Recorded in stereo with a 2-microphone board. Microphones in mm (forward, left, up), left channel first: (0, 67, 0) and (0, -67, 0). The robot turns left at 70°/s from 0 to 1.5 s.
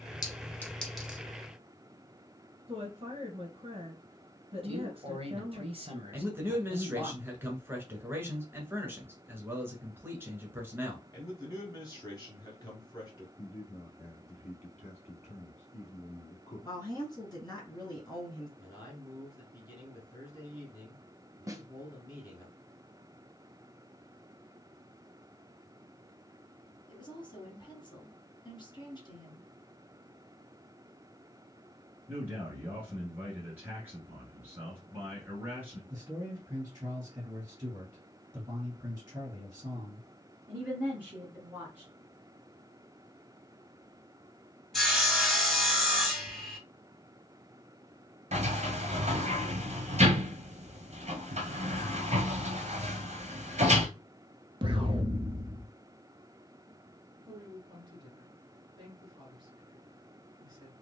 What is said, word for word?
And with the new administration had come fresh decorations and furnishings, as well as a complete change of personnel. And with the new administration had come fresh decorations. He did not add that he could test her terms even when he was cooked. While Hansel did not really own him. And I move that beginning with Thursday evening, we should hold a meeting of. It was also in pencil, and it was strange to him. No doubt he often invited attacks upon himself by Erasmus. The story of Prince Charles Edward Stuart, the Bonnie Prince Charlie of song. And even then she had been watched.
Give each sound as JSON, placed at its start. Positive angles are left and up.
{"t": 0.2, "sound": "a clink", "side_deg": 30, "distance_m": 1.2}
{"t": 2.7, "sound": "a woman speaking", "side_deg": -40, "distance_m": 1.4}
{"t": 4.6, "sound": "a man speaking", "side_deg": -45, "distance_m": 1.4}
{"t": 6.1, "sound": "a man speaking", "side_deg": -15, "distance_m": 1.2}
{"t": 11.1, "sound": "a man speaking", "side_deg": 30, "distance_m": 1.9}
{"t": 13.4, "sound": "a man speaking", "side_deg": 55, "distance_m": 1.9}
{"t": 16.6, "sound": "a woman speaking", "side_deg": 30, "distance_m": 1.8}
{"t": 18.6, "sound": "a man speaking", "side_deg": 30, "distance_m": 1.6}
{"t": 21.5, "sound": "a snare drum", "side_deg": -25, "distance_m": 0.5}
{"t": 26.9, "sound": "a woman speaking", "side_deg": 35, "distance_m": 1.4}
{"t": 32.1, "sound": "a man speaking", "side_deg": -15, "distance_m": 1.7}
{"t": 35.9, "sound": "a man speaking", "side_deg": -20, "distance_m": 2.5}
{"t": 40.5, "sound": "a woman speaking", "side_deg": -10, "distance_m": 1.5}
{"t": 44.7, "sound": "sawing", "side_deg": 0, "distance_m": 1.0}
{"t": 48.3, "sound": "a sliding door", "side_deg": -60, "distance_m": 1.0}
{"t": 54.6, "sound": "an explosion", "side_deg": -40, "distance_m": 0.7}
{"t": 57.3, "sound": "a woman speaking", "side_deg": -30, "distance_m": 1.9}